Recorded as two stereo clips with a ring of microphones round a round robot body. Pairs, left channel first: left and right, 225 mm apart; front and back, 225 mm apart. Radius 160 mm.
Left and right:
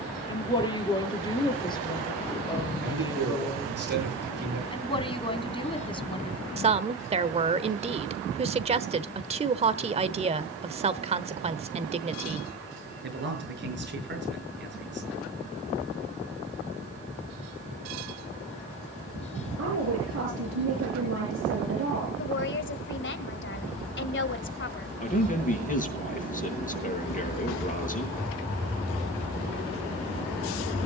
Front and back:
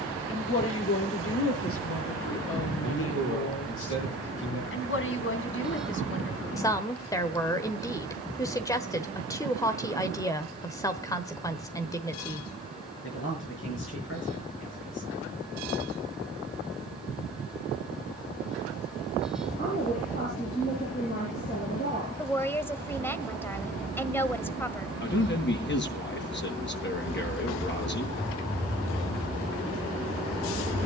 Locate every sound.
0.3 s a woman speaking: 20° left, 6.5 m
2.8 s a man speaking: 50° right, 9.5 m
4.7 s a woman speaking: 25° left, 2.5 m
6.6 s a woman speaking: 60° right, 1.1 m
13.0 s a man speaking: 55° right, 6 m
19.6 s a woman speaking: 65° right, 6 m
22.2 s a woman speaking: 80° left, 1.7 m
25.0 s a man speaking: 35° left, 6.5 m